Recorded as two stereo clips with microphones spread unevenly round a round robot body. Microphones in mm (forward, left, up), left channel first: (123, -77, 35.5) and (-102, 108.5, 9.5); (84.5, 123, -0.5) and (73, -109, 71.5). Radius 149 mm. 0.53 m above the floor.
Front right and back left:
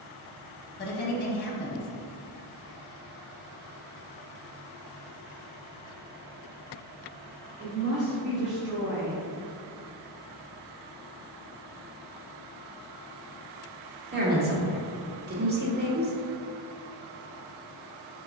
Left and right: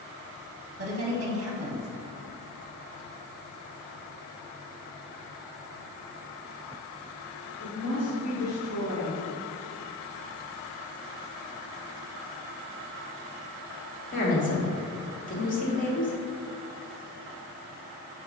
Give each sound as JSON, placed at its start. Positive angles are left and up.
{"t": 0.8, "sound": "a woman speaking", "azimuth_deg": -85, "distance_m": 0.8}
{"t": 7.6, "sound": "a woman speaking", "azimuth_deg": 100, "distance_m": 1.6}
{"t": 14.1, "sound": "a woman speaking", "azimuth_deg": 100, "distance_m": 1.2}